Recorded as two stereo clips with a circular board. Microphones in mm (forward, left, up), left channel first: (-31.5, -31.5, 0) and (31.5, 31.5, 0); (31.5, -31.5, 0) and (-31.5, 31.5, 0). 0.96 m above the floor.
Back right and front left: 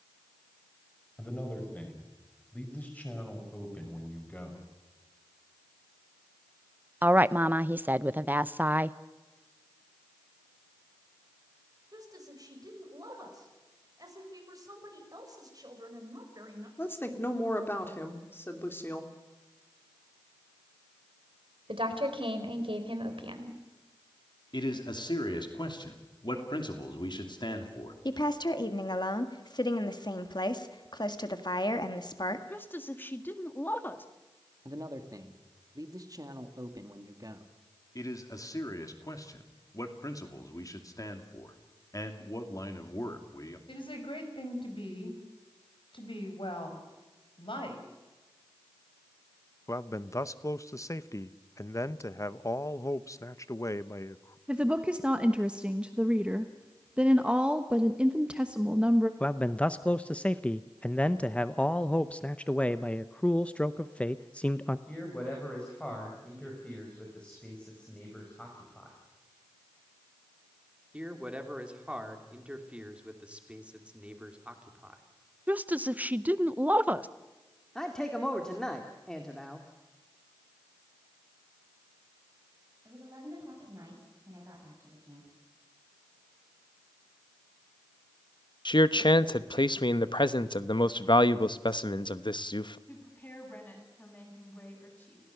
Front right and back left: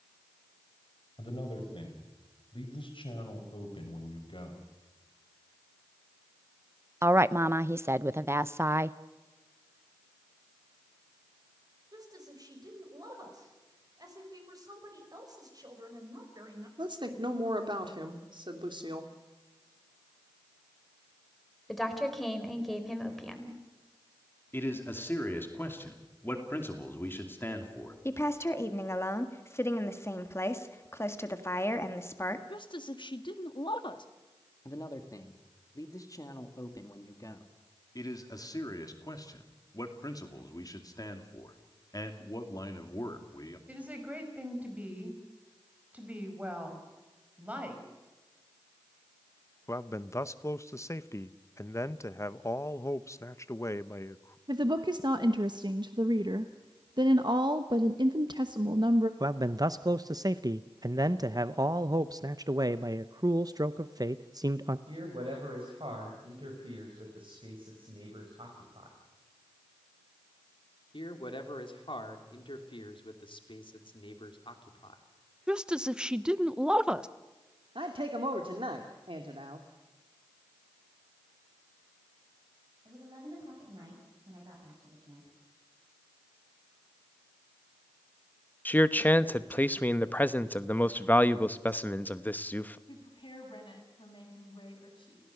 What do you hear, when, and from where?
1.2 s a man speaking: 65° right, 5.5 m
7.0 s a woman speaking: 100° left, 0.6 m
11.9 s a woman speaking: 90° left, 5.5 m
16.8 s a woman speaking: 160° left, 3 m
21.7 s a woman speaking: 45° left, 4 m
24.5 s a man speaking: 110° right, 3 m
28.1 s a woman speaking: 105° right, 1.8 m
32.5 s a woman speaking: 70° right, 1.7 m
34.6 s a man speaking: straight ahead, 2 m
38.0 s a man speaking: 90° right, 2.5 m
43.7 s a woman speaking: 150° right, 5.5 m
49.7 s a man speaking: 95° right, 0.8 m
54.5 s a woman speaking: 120° left, 1.0 m
59.2 s a man speaking: 155° left, 0.6 m
64.9 s a man speaking: 145° left, 5 m
70.9 s a man speaking: 30° right, 3 m
75.5 s a woman speaking: 75° left, 0.7 m
77.8 s a man speaking: 140° left, 2.0 m
82.8 s a woman speaking: 100° left, 5.5 m
88.7 s a man speaking: 115° right, 0.9 m
92.9 s a woman speaking: 70° right, 8 m